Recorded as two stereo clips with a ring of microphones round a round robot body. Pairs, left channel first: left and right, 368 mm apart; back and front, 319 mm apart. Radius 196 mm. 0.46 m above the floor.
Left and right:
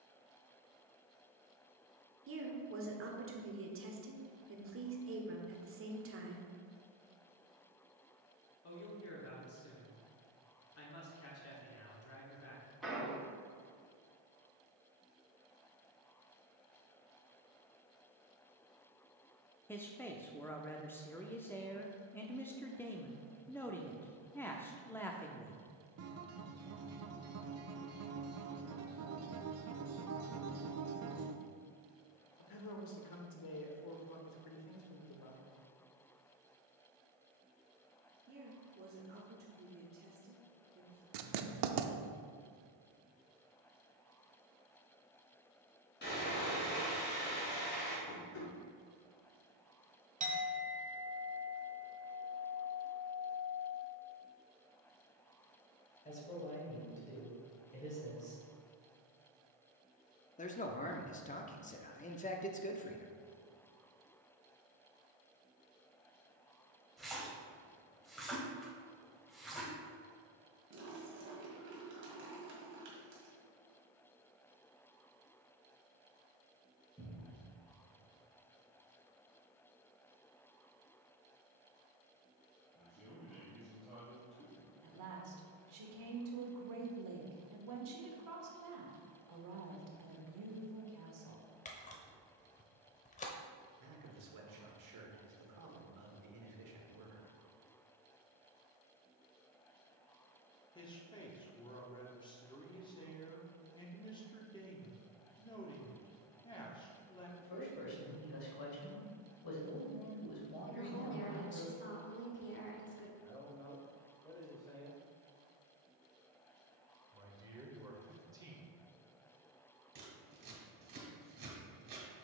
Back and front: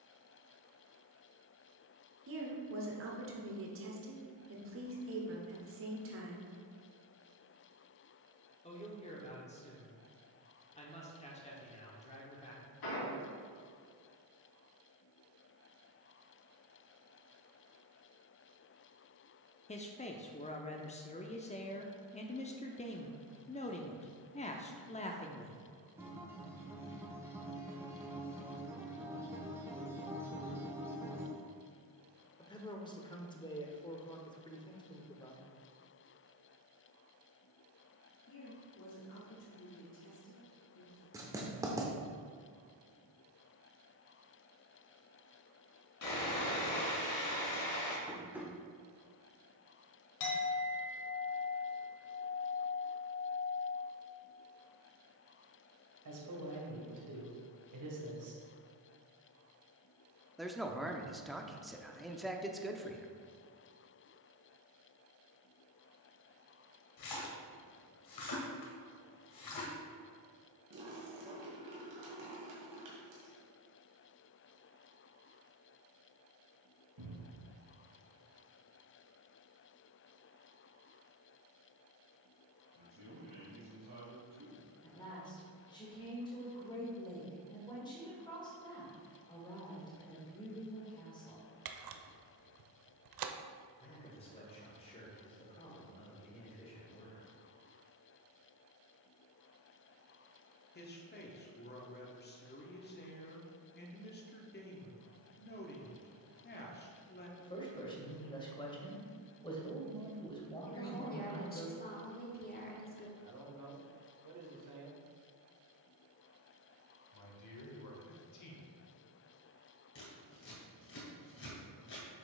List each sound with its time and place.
2.3 s a woman speaking: 40° right, 1.3 m
8.6 s a man speaking: 120° left, 1.6 m
12.8 s an explosion: straight behind, 2.5 m
19.7 s a man speaking: 165° left, 0.7 m
26.0 s a guitar: 80° right, 0.6 m
32.4 s a man speaking: 105° left, 1.3 m
38.3 s a woman speaking: 145° right, 1.1 m
41.1 s writing: 80° right, 0.7 m
46.0 s sawing: 155° left, 2.5 m
48.1 s tapping: 85° left, 2.5 m
50.2 s a clink: 160° right, 1.4 m
56.0 s a man speaking: 20° left, 2.5 m
60.4 s a man speaking: 90° left, 0.7 m
67.0 s a splash: straight behind, 1.7 m
70.7 s a splash: 30° right, 2 m
77.0 s a cupboard door: 10° left, 2.5 m
82.8 s a man speaking: 5° left, 2.5 m
84.8 s a woman speaking: 105° right, 1.6 m
91.7 s a camera shutter: 20° left, 0.7 m
93.8 s a man speaking: 110° right, 1.5 m
100.8 s a man speaking: 155° left, 1.3 m
107.4 s a man speaking: 105° left, 2 m
110.7 s a woman speaking: 135° left, 1.7 m
113.2 s a man speaking: 10° left, 1.8 m
117.1 s a man speaking: 170° right, 1.7 m
120.0 s scissors: 125° right, 2.5 m